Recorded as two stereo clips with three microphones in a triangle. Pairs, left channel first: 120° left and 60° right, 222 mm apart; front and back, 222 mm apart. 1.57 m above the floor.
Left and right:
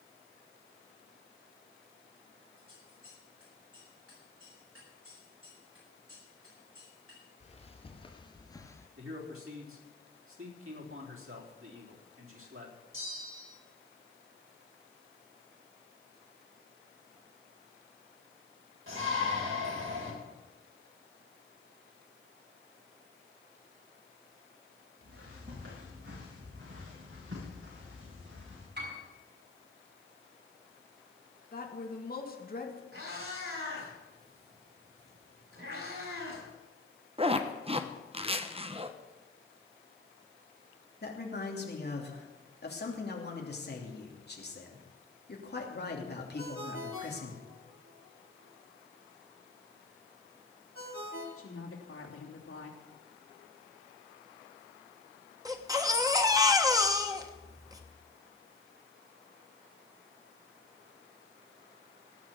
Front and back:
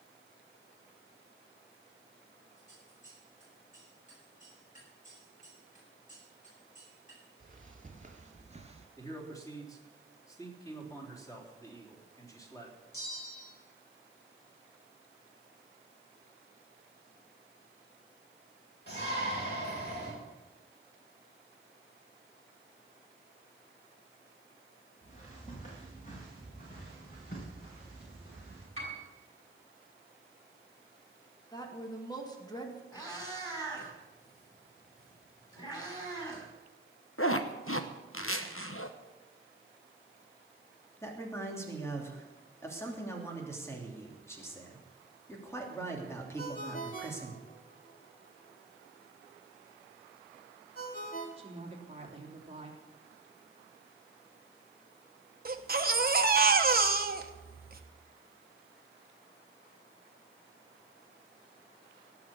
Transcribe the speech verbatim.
The hero proceeds, sleep came upon herself, the eagle, and she slept. That were the most dreadful. That reminds me of, of something I wanted to say to you, she said. You're quite right about people not repressing. She nodded quietly in reply.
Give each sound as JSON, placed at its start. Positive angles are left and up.
{"t": 2.6, "sound": "scissors", "azimuth_deg": -55, "distance_m": 8.5}
{"t": 7.4, "sound": "footsteps", "azimuth_deg": 160, "distance_m": 2.0}
{"t": 9.0, "sound": "a man speaking", "azimuth_deg": -75, "distance_m": 3.5}
{"t": 12.9, "sound": "a bell", "azimuth_deg": -75, "distance_m": 7.5}
{"t": 18.9, "sound": "a shout", "azimuth_deg": -40, "distance_m": 7.0}
{"t": 25.0, "sound": "footsteps", "azimuth_deg": -60, "distance_m": 7.0}
{"t": 28.8, "sound": "a piano", "azimuth_deg": -25, "distance_m": 5.0}
{"t": 31.5, "sound": "a woman speaking", "azimuth_deg": 70, "distance_m": 2.0}
{"t": 32.9, "sound": "a cat meowing", "azimuth_deg": -75, "distance_m": 5.0}
{"t": 37.2, "sound": "a zipper", "azimuth_deg": 5, "distance_m": 1.0}
{"t": 41.0, "sound": "a man speaking", "azimuth_deg": 80, "distance_m": 3.0}
{"t": 46.4, "sound": "a ringtone", "azimuth_deg": -50, "distance_m": 2.5}
{"t": 51.4, "sound": "a woman speaking", "azimuth_deg": 115, "distance_m": 3.0}
{"t": 55.5, "sound": "a baby crying", "azimuth_deg": -135, "distance_m": 1.1}